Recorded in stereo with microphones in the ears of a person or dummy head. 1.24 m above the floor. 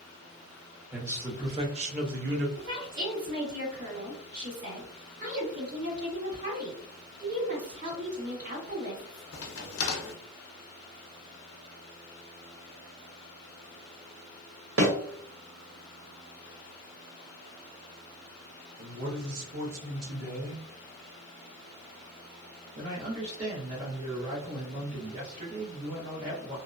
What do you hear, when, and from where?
0.9 s a man speaking: 10° right (ahead or behind), 1.0 m; by 2.5 s 70° right (ahead or behind), 0.7 m
2.6 s a woman speaking: 55° right (ahead or behind), 1.8 m
9.3 s a crack: 80° left, 0.7 m
14.8 s a snare drum: 75° right (ahead or behind), 0.9 m
18.8 s a man speaking: 85° right, 1.1 m
22.8 s a man speaking: 40° right (ahead or behind), 0.8 m